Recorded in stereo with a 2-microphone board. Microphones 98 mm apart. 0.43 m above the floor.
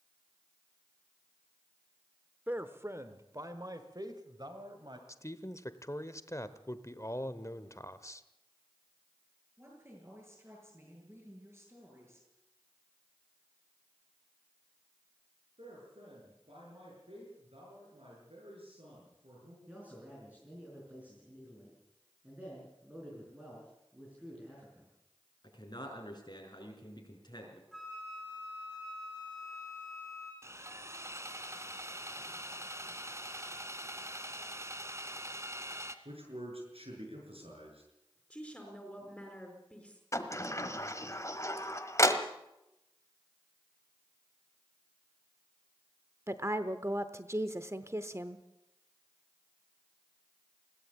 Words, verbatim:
Fair friend, by my faith, thou art mine. Stephen's victorious death would be all unknown to us. One thing always strikes me in reading your stories. Fair friend, by my faith, thou art my very son, for whom... He also ravaged many other places in Italy, and then, loaded with wealth, withdrew to Africa. I cannot understand how you can be content with... Which words should be emphasized? Ye shall know what manner of beast. But I will go up to Jesus and kiss him.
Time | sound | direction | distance
2.5 | a man speaking | 15° right (ahead or behind) | 1.0 m
5.1 | a man speaking | 35° left (ahead or behind) | 1.1 m
9.6 | a woman speaking | 25° right (ahead or behind) | 8.5 m
15.6 | a man speaking | 80° right | 8 m
19.7 | a man speaking | 15° right (ahead or behind) | 5.5 m
25.4 | a man speaking | 50° left (ahead or behind) | 5 m
27.7 | a flute | 5° right (ahead or behind) | 5.5 m
30.4 | sawing | 30° right (ahead or behind) | 1.1 m
36.0 | a man speaking | 80° right | 7 m
38.3 | a woman speaking | 5° left (ahead or behind) | 4.5 m
40.1 | a sliding door | 30° left (ahead or behind) | 1.4 m
46.3 | a woman speaking | 30° right (ahead or behind) | 0.8 m